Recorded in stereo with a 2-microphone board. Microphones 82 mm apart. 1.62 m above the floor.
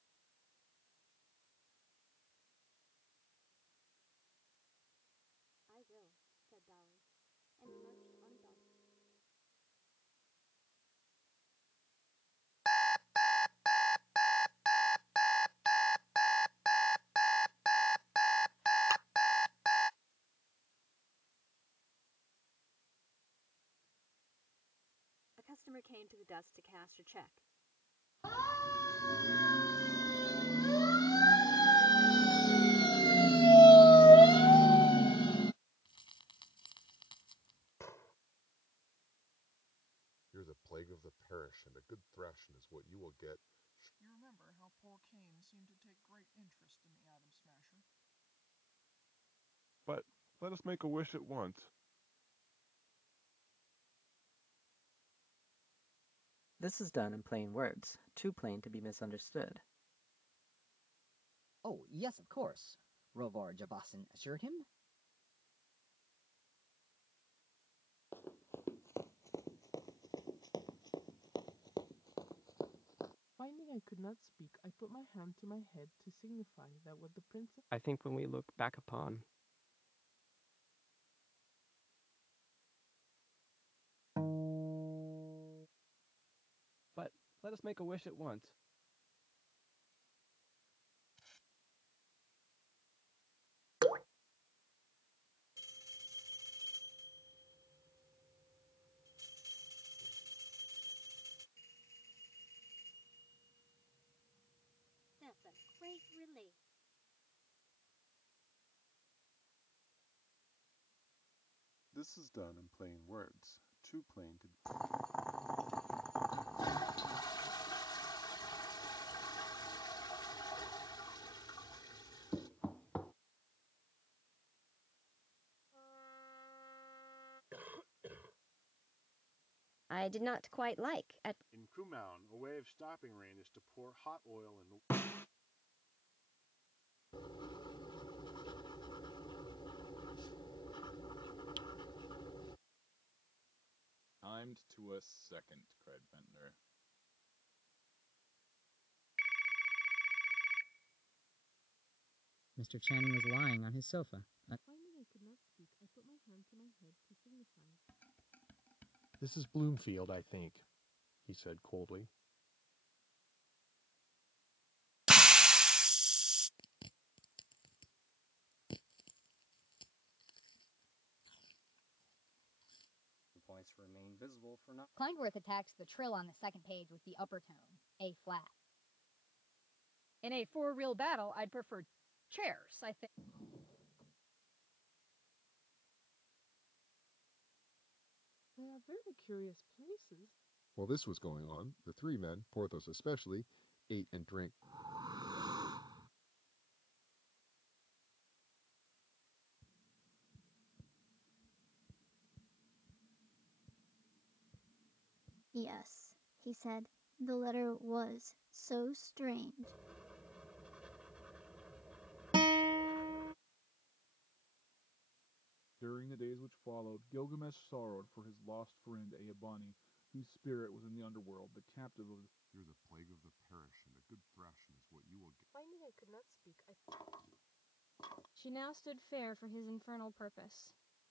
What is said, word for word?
I will, said Darrell, and nudged on Dot. A customer came to the desk to cash a check. You're the plague of the parish, and a good thrashing is what you will get. You remember how poor Cain seemed to take great interest in the Atom Smasher? But let us make a wish at once. This is done in plain words, too plain to be misunderstood. Oh, yes, of course, Rovar Javasin assured him. Finding I could not speak, I put my hand to my head to signify that what the princess... I think when we look back upon... But let us make a wish at once. That's a great relief. This is done in plain words, too plain to... I did not quite like at... In Kumaun, a way of stopping rain is to pour hot oil in the... Timed to a second, cried Ventnor. Mister Channing was lying on his sofa. I... Finding I could not speak, I put my hand to my head to signify. This is Bloomfield, I think, he said coldly. The points remain visible for not... Klindworth attacks the trill on the second page with the upper tone, A flat. In a four-reel battle, I'd prefer chairs, I think. They are very curious places. While this was going on, the three men, Porthos especially, ate and drank. Yes, he said. The letter was so strange. During the days which followed, Gilgamesh sorrowed for his lost friend Eabani, whose spirit was in the underworld, the captive of... You're the plague of the parish, and a good thrashing is what you will get. Finding I could not speak, I... She now stood fair for his infernal purpose.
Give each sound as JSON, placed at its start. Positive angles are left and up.
{"t": 5.7, "sound": "a woman speaking", "side_deg": -10}
{"t": 7.7, "sound": "a piano", "side_deg": 60}
{"t": 12.7, "sound": "an alarm clock", "side_deg": 10}
{"t": 18.9, "sound": "a clap", "side_deg": -40}
{"t": 25.4, "sound": "a woman speaking", "side_deg": -25}
{"t": 28.2, "sound": "a siren", "side_deg": 40}
{"t": 35.9, "sound": "keys jangling", "side_deg": 80}
{"t": 37.8, "sound": "an explosion", "side_deg": 35}
{"t": 40.3, "sound": "a man speaking", "side_deg": 60}
{"t": 44.0, "sound": "a woman speaking", "side_deg": 0}
{"t": 49.9, "sound": "a man speaking", "side_deg": -30}
{"t": 56.6, "sound": "a man speaking", "side_deg": 25}
{"t": 61.6, "sound": "a man speaking", "side_deg": -65}
{"t": 68.1, "sound": "running footsteps", "side_deg": 25}
{"t": 73.4, "sound": "a woman speaking", "side_deg": 50}
{"t": 77.7, "sound": "a man speaking", "side_deg": 15}
{"t": 84.2, "sound": "a guitar", "side_deg": -45}
{"t": 87.0, "sound": "a man speaking", "side_deg": -5}
{"t": 91.2, "sound": "tape being pulled", "side_deg": 5}
{"t": 93.8, "sound": "dripping", "side_deg": -60}
{"t": 95.6, "sound": "a bell", "side_deg": -45}
{"t": 101.6, "sound": "a bell", "side_deg": 35}
{"t": 105.2, "sound": "a woman speaking", "side_deg": -5}
{"t": 111.9, "sound": "a man speaking", "side_deg": 45}
{"t": 114.7, "sound": "boiling", "side_deg": 5}
{"t": 116.3, "sound": "a toilet flushing", "side_deg": 60}
{"t": 122.3, "sound": "knocking", "side_deg": 20}
{"t": 125.7, "sound": "a trumpet", "side_deg": 60}
{"t": 127.5, "sound": "a cough", "side_deg": -20}
{"t": 129.9, "sound": "a woman speaking", "side_deg": 5}
{"t": 131.5, "sound": "a man speaking", "side_deg": 10}
{"t": 134.9, "sound": "a snare drum", "side_deg": 25}
{"t": 137.1, "sound": "writing", "side_deg": 75}
{"t": 141.6, "sound": "a finger snap", "side_deg": -60}
{"t": 144.2, "sound": "a man speaking", "side_deg": -55}
{"t": 149.2, "sound": "a phone ringing", "side_deg": 0}
{"t": 152.6, "sound": "a man speaking", "side_deg": 70}
{"t": 154.7, "sound": "a woman speaking", "side_deg": 80}
{"t": 157.9, "sound": "dishes clattering", "side_deg": 20}
{"t": 159.2, "sound": "a man speaking", "side_deg": 90}
{"t": 165.1, "sound": "a hiss", "side_deg": -10}
{"t": 166.6, "sound": "chewing", "side_deg": 80}
{"t": 173.3, "sound": "a man speaking", "side_deg": 45}
{"t": 175.0, "sound": "a woman speaking", "side_deg": 75}
{"t": 180.2, "sound": "a woman speaking", "side_deg": -20}
{"t": 183.2, "sound": "a drawer", "side_deg": 70}
{"t": 188.6, "sound": "a woman speaking", "side_deg": 80}
{"t": 190.8, "sound": "a man speaking", "side_deg": 80}
{"t": 194.6, "sound": "a whoosh", "side_deg": -60}
{"t": 199.6, "sound": "tapping", "side_deg": 80}
{"t": 205.5, "sound": "a woman speaking", "side_deg": -40}
{"t": 209.6, "sound": "writing", "side_deg": -15}
{"t": 212.3, "sound": "a guitar", "side_deg": -85}
{"t": 215.8, "sound": "a man speaking", "side_deg": 55}
{"t": 222.5, "sound": "a man speaking", "side_deg": -40}
{"t": 225.5, "sound": "a woman speaking", "side_deg": 40}
{"t": 226.9, "sound": "knocking", "side_deg": 65}
{"t": 228.4, "sound": "a woman speaking", "side_deg": 55}